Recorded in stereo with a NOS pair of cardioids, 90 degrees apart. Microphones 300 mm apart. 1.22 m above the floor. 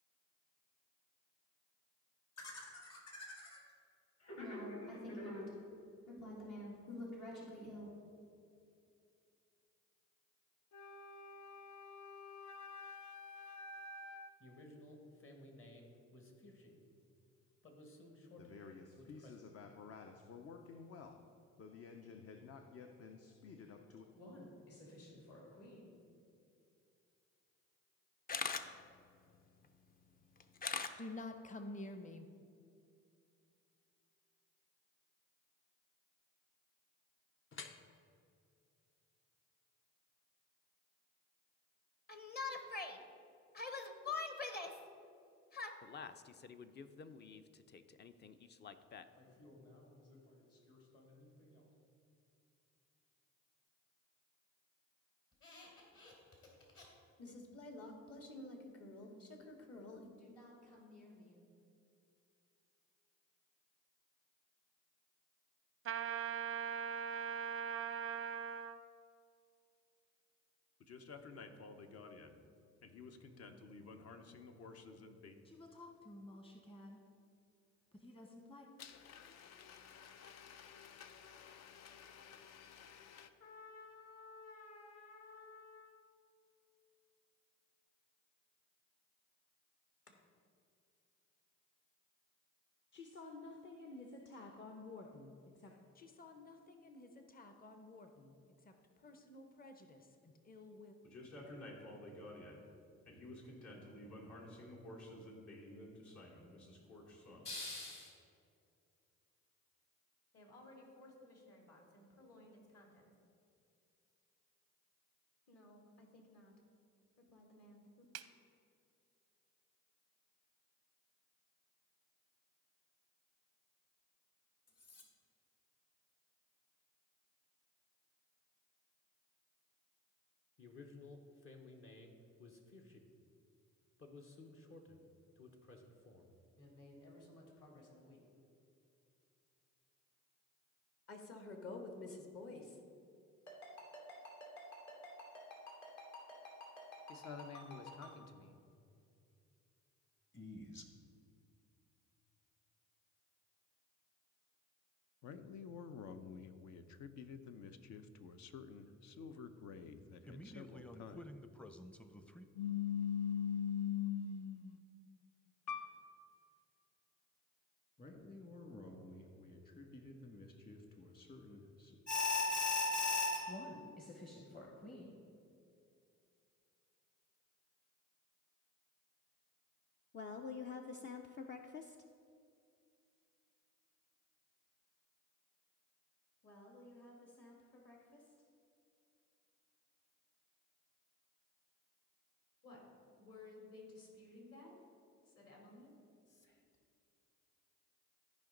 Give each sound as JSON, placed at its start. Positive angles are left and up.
{"t": 2.4, "sound": "laughter", "azimuth_deg": 60, "distance_m": 3.5}
{"t": 4.4, "sound": "a woman speaking", "azimuth_deg": 70, "distance_m": 3.0}
{"t": 10.7, "sound": "a flute", "azimuth_deg": 65, "distance_m": 0.7}
{"t": 14.4, "sound": "a man speaking", "azimuth_deg": 45, "distance_m": 2.0}
{"t": 18.4, "sound": "a man speaking", "azimuth_deg": 55, "distance_m": 0.7}
{"t": 24.1, "sound": "a woman speaking", "azimuth_deg": 50, "distance_m": 2.5}
{"t": 28.3, "sound": "a camera shutter", "azimuth_deg": 30, "distance_m": 0.6}
{"t": 31.0, "sound": "a woman speaking", "azimuth_deg": 25, "distance_m": 0.8}
{"t": 37.5, "sound": "dripping", "azimuth_deg": 45, "distance_m": 0.7}
{"t": 42.1, "sound": "a shout", "azimuth_deg": 35, "distance_m": 1.2}
{"t": 45.8, "sound": "a man speaking", "azimuth_deg": 35, "distance_m": 0.6}
{"t": 49.1, "sound": "a man speaking", "azimuth_deg": 55, "distance_m": 3.5}
{"t": 55.3, "sound": "a squeak", "azimuth_deg": 50, "distance_m": 3.0}
{"t": 57.2, "sound": "a woman speaking", "azimuth_deg": 50, "distance_m": 1.9}
{"t": 60.2, "sound": "a woman speaking", "azimuth_deg": 70, "distance_m": 3.5}
{"t": 65.8, "sound": "a trumpet", "azimuth_deg": -45, "distance_m": 0.5}
{"t": 70.8, "sound": "a man speaking", "azimuth_deg": 55, "distance_m": 1.0}
{"t": 75.5, "sound": "a woman speaking", "azimuth_deg": 20, "distance_m": 1.1}
{"t": 78.8, "sound": "a blender", "azimuth_deg": 60, "distance_m": 0.6}
{"t": 83.4, "sound": "a trumpet", "azimuth_deg": 55, "distance_m": 1.3}
{"t": 90.1, "sound": "chopping", "azimuth_deg": 50, "distance_m": 1.6}
{"t": 92.9, "sound": "a woman speaking", "azimuth_deg": 40, "distance_m": 0.9}
{"t": 96.0, "sound": "a woman speaking", "azimuth_deg": 30, "distance_m": 0.8}
{"t": 101.0, "sound": "a man speaking", "azimuth_deg": 65, "distance_m": 3.5}
{"t": 107.5, "sound": "a hiss", "azimuth_deg": 45, "distance_m": 3.0}
{"t": 110.3, "sound": "a woman speaking", "azimuth_deg": 55, "distance_m": 2.5}
{"t": 115.5, "sound": "a woman speaking", "azimuth_deg": 60, "distance_m": 2.0}
{"t": 118.2, "sound": "a snare drum", "azimuth_deg": -60, "distance_m": 0.5}
{"t": 124.7, "sound": "cutlery clinking", "azimuth_deg": 60, "distance_m": 1.6}
{"t": 130.6, "sound": "a man speaking", "azimuth_deg": 45, "distance_m": 1.0}
{"t": 136.6, "sound": "a man speaking", "azimuth_deg": 50, "distance_m": 3.0}
{"t": 141.1, "sound": "a woman speaking", "azimuth_deg": 45, "distance_m": 1.6}
{"t": 143.5, "sound": "a ringtone", "azimuth_deg": 65, "distance_m": 3.0}
{"t": 147.1, "sound": "a man speaking", "azimuth_deg": 60, "distance_m": 1.0}
{"t": 150.3, "sound": "a man speaking", "azimuth_deg": 40, "distance_m": 1.9}
{"t": 155.2, "sound": "a man speaking", "azimuth_deg": 70, "distance_m": 0.7}
{"t": 160.3, "sound": "a man speaking", "azimuth_deg": 5, "distance_m": 0.6}
{"t": 162.6, "sound": "a pop", "azimuth_deg": 60, "distance_m": 0.6}
{"t": 165.7, "sound": "a piano", "azimuth_deg": 70, "distance_m": 0.8}
{"t": 168.0, "sound": "a man speaking", "azimuth_deg": 30, "distance_m": 1.9}
{"t": 172.1, "sound": "an alarm", "azimuth_deg": 40, "distance_m": 3.5}
{"t": 173.5, "sound": "a woman speaking", "azimuth_deg": 30, "distance_m": 1.2}
{"t": 180.1, "sound": "a woman speaking", "azimuth_deg": 35, "distance_m": 0.5}
{"t": 186.4, "sound": "a woman speaking", "azimuth_deg": 45, "distance_m": 1.6}
{"t": 192.6, "sound": "a woman speaking", "azimuth_deg": 55, "distance_m": 3.5}
{"t": 196.2, "sound": "whispering", "azimuth_deg": 40, "distance_m": 1.8}